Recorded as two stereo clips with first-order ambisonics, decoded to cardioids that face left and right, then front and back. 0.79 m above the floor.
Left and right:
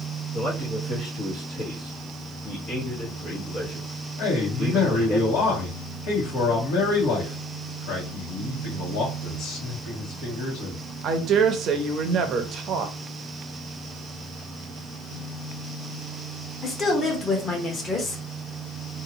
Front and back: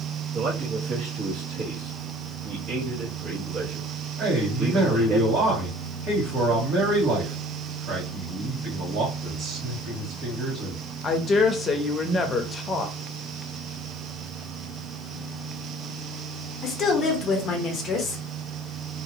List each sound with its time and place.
0.3 s a man speaking: 140° left, 1.1 m
4.2 s a man speaking: 120° left, 1.6 m
11.0 s a woman speaking: 60° right, 0.6 m
16.6 s a woman speaking: 35° left, 0.8 m